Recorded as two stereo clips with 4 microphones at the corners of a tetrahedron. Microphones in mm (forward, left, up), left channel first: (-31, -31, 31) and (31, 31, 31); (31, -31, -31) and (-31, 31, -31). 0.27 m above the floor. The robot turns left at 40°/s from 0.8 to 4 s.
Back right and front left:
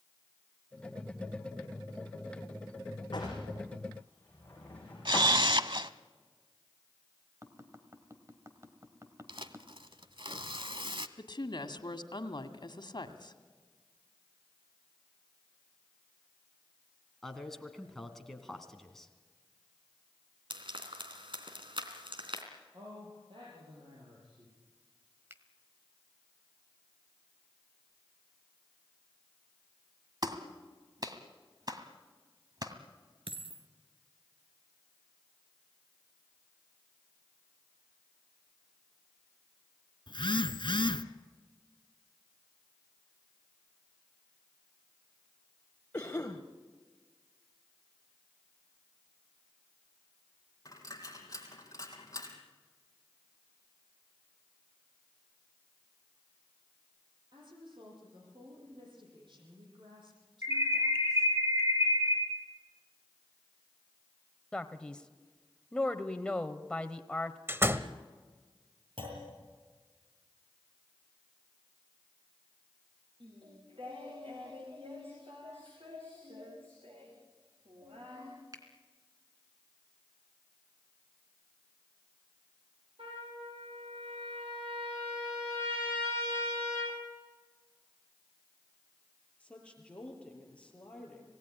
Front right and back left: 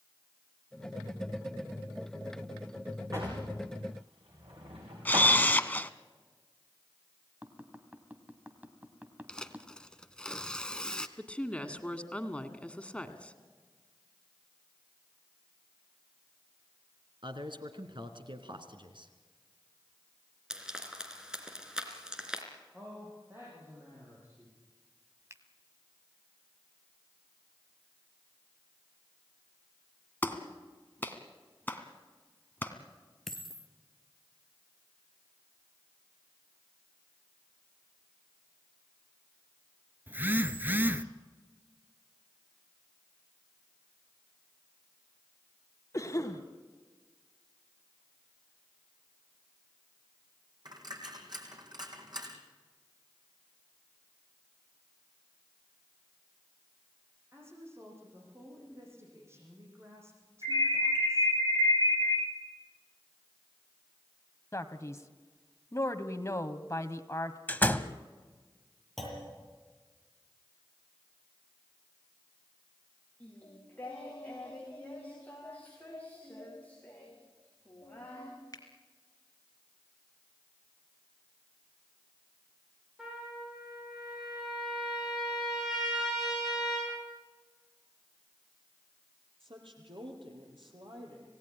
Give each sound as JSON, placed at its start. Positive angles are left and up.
{"t": 3.1, "sound": "a drawer", "azimuth_deg": -175, "distance_m": 8.5}
{"t": 5.0, "sound": "a camera shutter", "azimuth_deg": 25, "distance_m": 0.7}
{"t": 7.4, "sound": "tapping", "azimuth_deg": 75, "distance_m": 1.8}
{"t": 9.3, "sound": "tearing paper", "azimuth_deg": 35, "distance_m": 1.0}
{"t": 11.2, "sound": "a woman speaking", "azimuth_deg": -120, "distance_m": 1.8}
{"t": 17.2, "sound": "a man speaking", "azimuth_deg": 140, "distance_m": 2.5}
{"t": 20.5, "sound": "frying", "azimuth_deg": 55, "distance_m": 3.0}
{"t": 22.7, "sound": "a man speaking", "azimuth_deg": 65, "distance_m": 7.5}
{"t": 25.3, "sound": "a finger snap", "azimuth_deg": 100, "distance_m": 1.3}
{"t": 30.2, "sound": "a clap", "azimuth_deg": 20, "distance_m": 2.0}
{"t": 33.3, "sound": "a dropped coin", "azimuth_deg": 40, "distance_m": 2.0}
{"t": 40.1, "sound": "a phone buzzing", "azimuth_deg": -155, "distance_m": 0.9}
{"t": 45.9, "sound": "a cough", "azimuth_deg": -75, "distance_m": 1.3}
{"t": 50.6, "sound": "a dropped coin", "azimuth_deg": 175, "distance_m": 3.5}
{"t": 57.3, "sound": "a woman speaking", "azimuth_deg": 75, "distance_m": 9.5}
{"t": 60.4, "sound": "an alarm", "azimuth_deg": 105, "distance_m": 7.0}
{"t": 64.5, "sound": "a man speaking", "azimuth_deg": -60, "distance_m": 1.1}
{"t": 67.5, "sound": "a door slam", "azimuth_deg": 5, "distance_m": 0.9}
{"t": 69.0, "sound": "a clunk", "azimuth_deg": 45, "distance_m": 7.5}
{"t": 73.2, "sound": "singing", "azimuth_deg": 25, "distance_m": 6.0}
{"t": 78.5, "sound": "a finger snap", "azimuth_deg": 0, "distance_m": 3.0}
{"t": 83.0, "sound": "a trumpet", "azimuth_deg": 50, "distance_m": 9.5}
{"t": 89.4, "sound": "a woman speaking", "azimuth_deg": 150, "distance_m": 6.0}